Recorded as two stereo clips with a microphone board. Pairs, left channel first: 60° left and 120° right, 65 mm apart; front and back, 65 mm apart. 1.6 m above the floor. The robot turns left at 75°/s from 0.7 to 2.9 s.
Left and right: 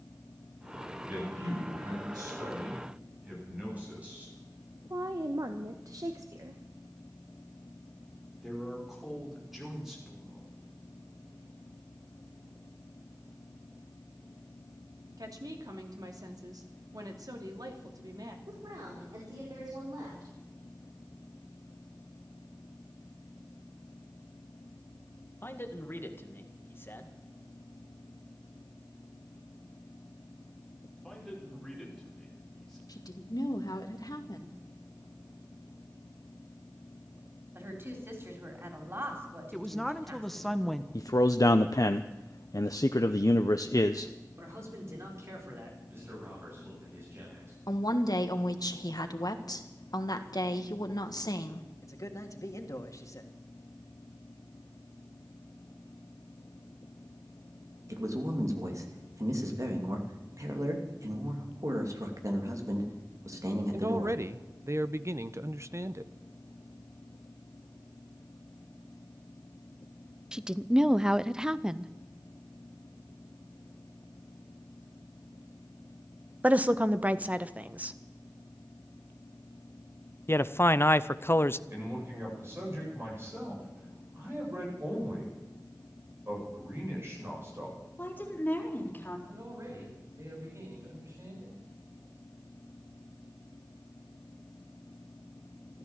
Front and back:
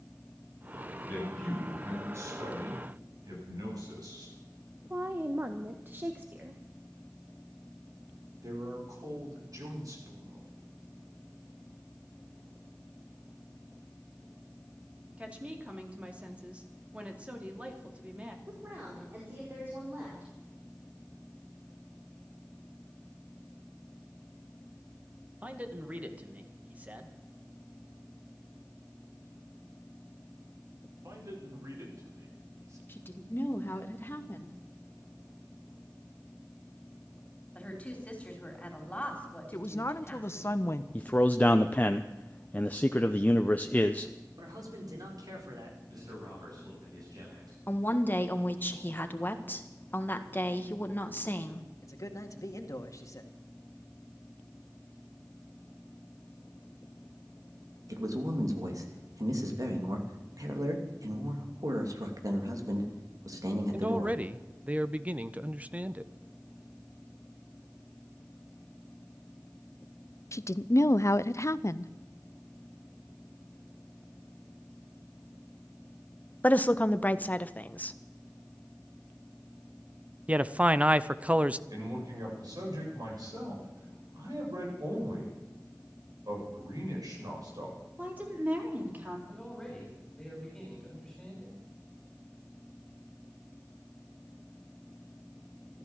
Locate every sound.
1.0 s a man speaking: 50° right, 9 m; by 4.3 s 170° left, 9 m
4.9 s a woman speaking: 125° right, 1.1 m
8.4 s a man speaking: 155° left, 5.5 m
15.2 s a woman speaking: 110° right, 2.5 m
18.5 s a woman speaking: 120° right, 4.5 m
25.4 s a man speaking: 115° left, 2 m
31.0 s a man speaking: 150° left, 5.5 m
32.9 s a woman speaking: 55° left, 2 m
37.5 s a woman speaking: 70° right, 3.5 m
39.5 s a woman speaking: 25° right, 0.7 m
40.9 s a man speaking: 60° left, 0.6 m
44.4 s a man speaking: 160° right, 4.5 m
45.9 s a man speaking: 170° right, 8 m
47.7 s a woman speaking: 60° left, 1.6 m
51.8 s a man speaking: 30° left, 2 m
57.9 s a man speaking: 155° right, 3 m
63.7 s a man speaking: 120° right, 0.6 m
70.3 s a woman speaking: 40° right, 0.6 m
76.4 s a woman speaking: 60° right, 0.8 m
80.3 s a man speaking: 110° left, 0.6 m
81.7 s a man speaking: 170° right, 8 m
88.0 s a woman speaking: 120° left, 4 m
89.3 s a man speaking: 80° right, 5 m